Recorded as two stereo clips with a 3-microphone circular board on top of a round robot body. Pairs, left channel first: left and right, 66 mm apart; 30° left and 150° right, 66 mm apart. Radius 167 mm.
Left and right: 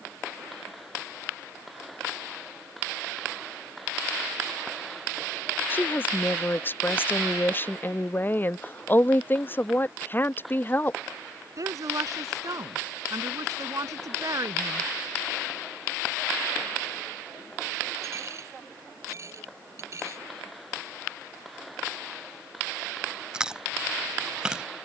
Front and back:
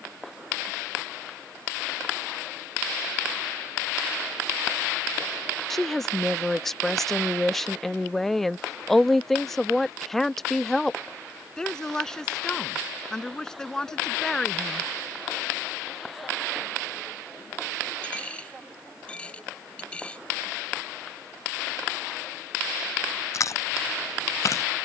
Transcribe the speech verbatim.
She has never expressed any wish in any way and only thinks of what can't be helped. There's a luscious stone under which they wanted to bury him.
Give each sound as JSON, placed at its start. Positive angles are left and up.
{"t": 5.7, "sound": "a woman speaking", "azimuth_deg": 115}
{"t": 11.6, "sound": "a woman speaking", "azimuth_deg": -50}
{"t": 18.0, "sound": "a dropped coin", "azimuth_deg": -45}
{"t": 23.3, "sound": "chewing", "azimuth_deg": -10}